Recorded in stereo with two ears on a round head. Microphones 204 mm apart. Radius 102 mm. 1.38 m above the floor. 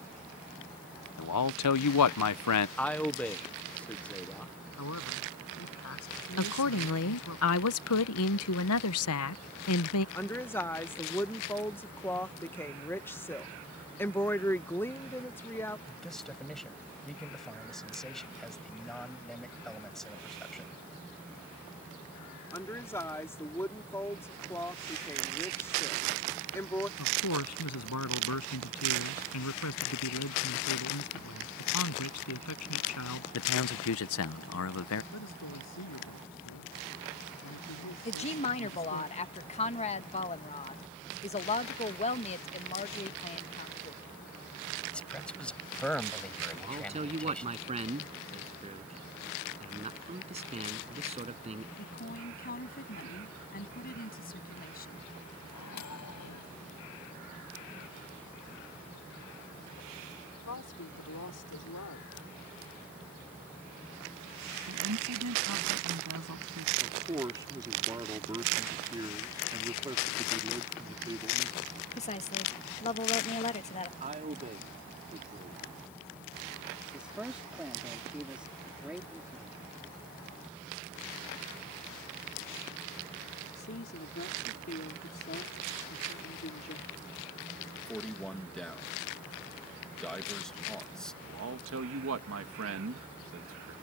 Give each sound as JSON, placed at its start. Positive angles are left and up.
{"t": 1.2, "sound": "a man speaking", "side_deg": 85}
{"t": 2.8, "sound": "a man speaking", "side_deg": 5}
{"t": 4.8, "sound": "a man speaking", "side_deg": 70}
{"t": 6.4, "sound": "a woman speaking", "side_deg": 70}
{"t": 10.2, "sound": "a woman speaking", "side_deg": 10}
{"t": 15.9, "sound": "a man speaking", "side_deg": 0}
{"t": 22.5, "sound": "a woman speaking", "side_deg": 10}
{"t": 27.0, "sound": "a man speaking", "side_deg": 80}
{"t": 33.3, "sound": "a man speaking", "side_deg": 65}
{"t": 35.1, "sound": "a man speaking", "side_deg": 85}
{"t": 38.0, "sound": "a woman speaking", "side_deg": 30}
{"t": 44.9, "sound": "a man speaking", "side_deg": 5}
{"t": 46.5, "sound": "a man speaking", "side_deg": -30}
{"t": 51.8, "sound": "a woman speaking", "side_deg": 40}
{"t": 55.5, "sound": "a microwave", "side_deg": 85}
{"t": 60.5, "sound": "a woman speaking", "side_deg": 75}
{"t": 64.7, "sound": "a woman speaking", "side_deg": -80}
{"t": 66.8, "sound": "a man speaking", "side_deg": -15}
{"t": 71.9, "sound": "a woman speaking", "side_deg": 30}
{"t": 74.0, "sound": "a man speaking", "side_deg": -35}
{"t": 76.9, "sound": "a man speaking", "side_deg": -5}
{"t": 83.5, "sound": "a woman speaking", "side_deg": 45}
{"t": 87.8, "sound": "a man speaking", "side_deg": 5}
{"t": 91.2, "sound": "a man speaking", "side_deg": -65}